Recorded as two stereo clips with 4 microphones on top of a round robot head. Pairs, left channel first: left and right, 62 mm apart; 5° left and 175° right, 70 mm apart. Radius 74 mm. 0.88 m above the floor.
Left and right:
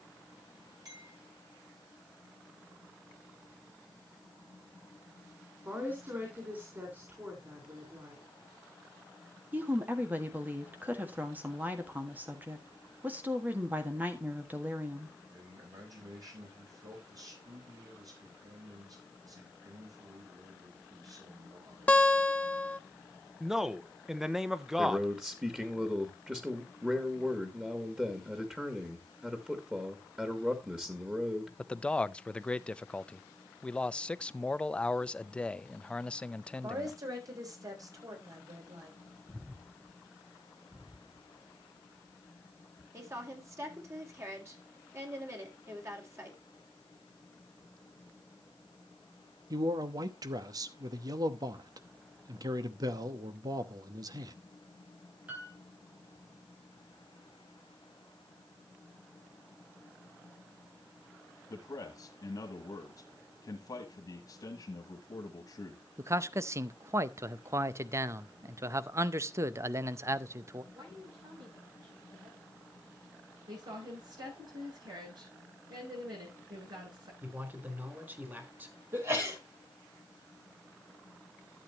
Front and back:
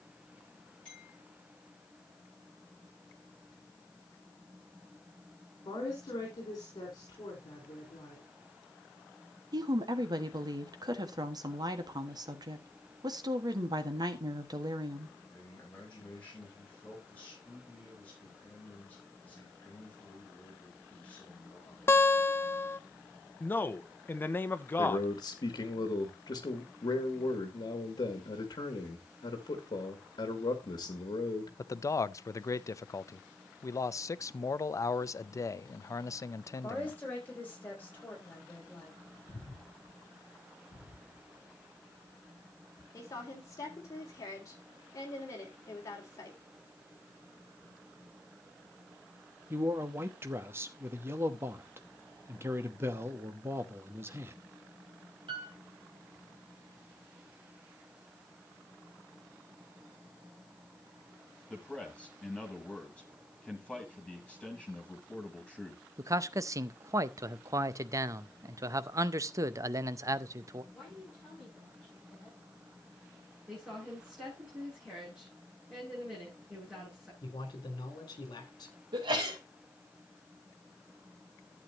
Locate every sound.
0.8 s a clink: 75° right, 9.5 m
5.7 s a woman speaking: 30° right, 4 m
9.5 s a woman speaking: 155° right, 1.5 m
15.3 s a man speaking: 65° right, 4 m
21.9 s a guitar: 35° left, 0.9 m
23.4 s a man speaking: 15° right, 1.0 m
24.8 s a man speaking: 15° right, 2 m
31.6 s a man speaking: 20° left, 0.6 m
36.6 s a woman speaking: 65° right, 4 m
39.3 s breathing: 10° right, 2 m
42.9 s a woman speaking: 50° right, 3.5 m
49.5 s a man speaking: 115° right, 1.0 m
55.3 s a piano: 160° right, 3 m
61.5 s a man speaking: 85° left, 1.9 m
66.0 s a man speaking: 135° right, 0.6 m
70.7 s a woman speaking: 75° right, 9.5 m
73.5 s a woman speaking: 85° right, 8.5 m
77.2 s a man speaking: 30° right, 4 m
78.9 s a sneeze: 150° right, 4 m